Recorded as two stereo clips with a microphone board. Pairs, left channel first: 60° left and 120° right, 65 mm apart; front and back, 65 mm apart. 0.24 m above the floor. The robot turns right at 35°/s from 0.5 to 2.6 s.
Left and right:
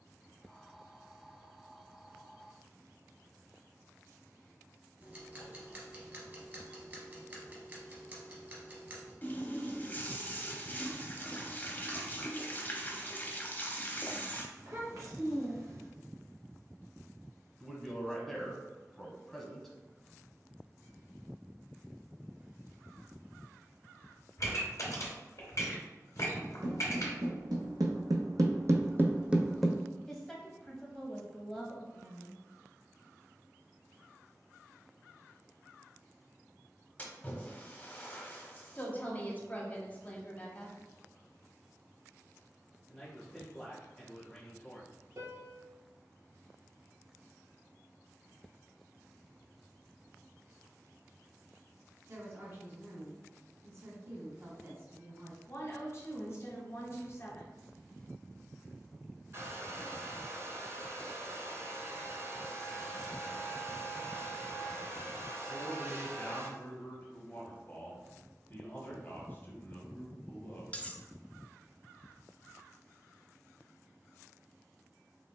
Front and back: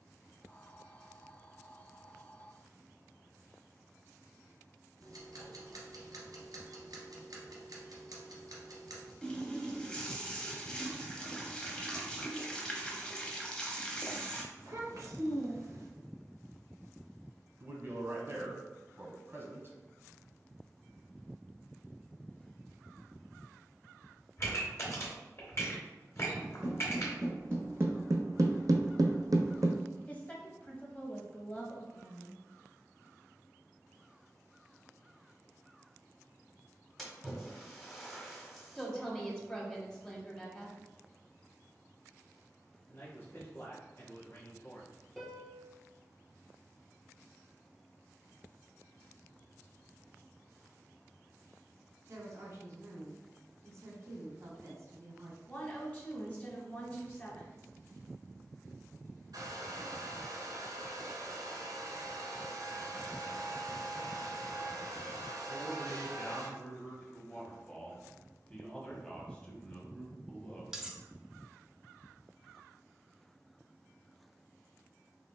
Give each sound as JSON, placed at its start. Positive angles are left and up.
{"t": 5.0, "sound": "ticking", "azimuth_deg": 180, "distance_m": 1.4}
{"t": 9.2, "sound": "a running tap", "azimuth_deg": 60, "distance_m": 0.7}
{"t": 14.6, "sound": "a child speaking", "azimuth_deg": -150, "distance_m": 1.8}
{"t": 17.6, "sound": "a man speaking", "azimuth_deg": 145, "distance_m": 1.2}
{"t": 24.4, "sound": "a pop", "azimuth_deg": 35, "distance_m": 1.9}
{"t": 26.6, "sound": "footsteps", "azimuth_deg": -115, "distance_m": 1.5}
{"t": 30.1, "sound": "a woman speaking", "azimuth_deg": -20, "distance_m": 1.0}
{"t": 37.0, "sound": "a splash", "azimuth_deg": 80, "distance_m": 1.2}
{"t": 38.8, "sound": "a woman speaking", "azimuth_deg": 60, "distance_m": 1.0}
{"t": 42.9, "sound": "a man speaking", "azimuth_deg": -5, "distance_m": 1.1}
{"t": 45.2, "sound": "a piano", "azimuth_deg": -90, "distance_m": 1.0}
{"t": 52.1, "sound": "a woman speaking", "azimuth_deg": -160, "distance_m": 1.6}
{"t": 55.5, "sound": "a woman speaking", "azimuth_deg": 55, "distance_m": 1.6}
{"t": 59.3, "sound": "a hair dryer", "azimuth_deg": -165, "distance_m": 0.8}
{"t": 65.5, "sound": "a man speaking", "azimuth_deg": 60, "distance_m": 1.2}
{"t": 70.7, "sound": "cutlery clinking", "azimuth_deg": 105, "distance_m": 0.6}